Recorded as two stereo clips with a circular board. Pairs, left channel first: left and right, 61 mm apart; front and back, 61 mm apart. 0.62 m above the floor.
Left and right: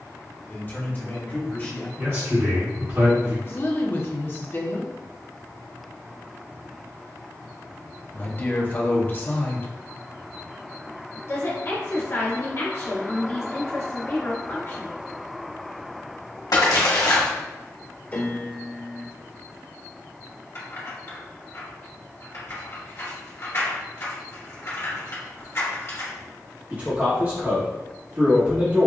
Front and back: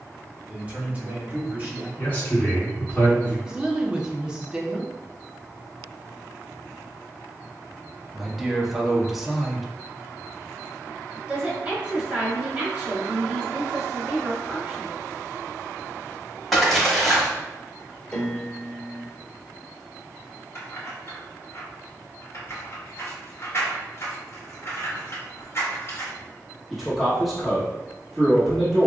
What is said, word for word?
Yesterday, the cloud Is Lily with you, Missus Dana? My dear fellow, decide. Does it exercise any action on these intracerebral functions? He took off his coat, threw open the door,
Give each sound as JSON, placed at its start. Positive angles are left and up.
{"t": 0.5, "sound": "a man speaking", "azimuth_deg": 130, "distance_m": 1.3}
{"t": 2.0, "sound": "a man speaking", "azimuth_deg": -55, "distance_m": 1.8}
{"t": 3.5, "sound": "a woman speaking", "azimuth_deg": 110, "distance_m": 0.7}
{"t": 8.1, "sound": "a man speaking", "azimuth_deg": 95, "distance_m": 0.6}
{"t": 11.3, "sound": "a woman speaking", "azimuth_deg": 105, "distance_m": 1.7}
{"t": 16.5, "sound": "a splash", "azimuth_deg": 90, "distance_m": 1.3}
{"t": 18.1, "sound": "a piano", "azimuth_deg": 50, "distance_m": 1.5}
{"t": 20.6, "sound": "keys jangling", "azimuth_deg": 45, "distance_m": 1.1}
{"t": 26.7, "sound": "a man speaking", "azimuth_deg": -90, "distance_m": 1.2}